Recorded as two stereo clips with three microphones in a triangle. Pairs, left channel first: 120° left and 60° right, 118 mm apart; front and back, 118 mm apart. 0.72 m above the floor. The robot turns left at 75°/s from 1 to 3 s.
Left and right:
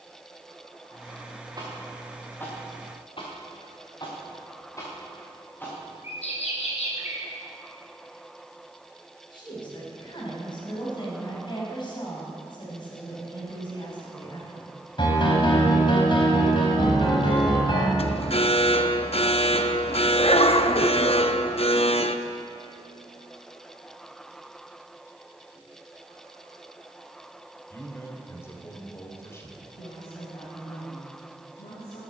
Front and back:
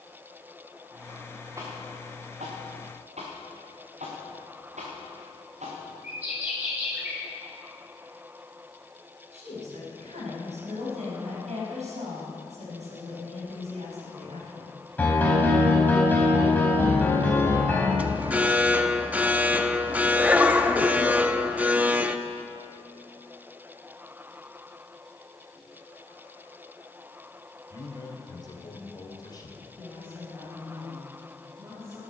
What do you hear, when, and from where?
1.6 s footsteps: 115° right, 4 m; by 5.8 s 165° right, 4.5 m
6.0 s a bird: 105° left, 4 m
9.3 s a woman speaking: 170° left, 5 m
15.0 s a piano: 75° left, 2.5 m
18.0 s an alarm: 105° left, 0.6 m
27.7 s a man speaking: 55° left, 2 m
29.8 s a woman speaking: 115° left, 3.5 m